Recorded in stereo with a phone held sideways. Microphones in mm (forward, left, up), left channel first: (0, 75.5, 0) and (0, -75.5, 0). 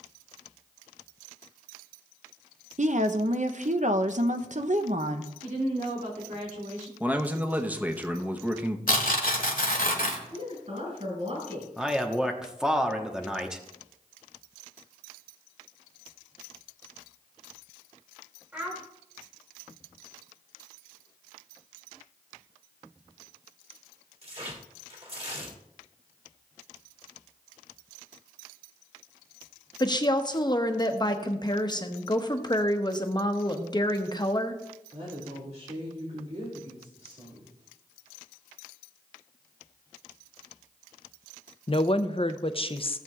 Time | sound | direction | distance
2.8 | a woman speaking | 55° right (ahead or behind) | 0.7 m
5.4 | a woman speaking | 60° right (ahead or behind) | 2.5 m
7.0 | a man speaking | 10° right (ahead or behind) | 0.9 m
8.9 | tearing paper | 65° left (ahead or behind) | 1.4 m
10.3 | a woman speaking | 50° right (ahead or behind) | 5.5 m
11.8 | a man speaking | 5° right (ahead or behind) | 0.9 m
18.5 | a child speaking | 10° right (ahead or behind) | 2.5 m
24.2 | tearing paper | 40° right (ahead or behind) | 2 m
29.8 | a woman speaking | 30° left (ahead or behind) | 0.9 m
34.9 | a woman speaking | 50° right (ahead or behind) | 2.5 m
41.7 | a woman speaking | 40° left (ahead or behind) | 0.6 m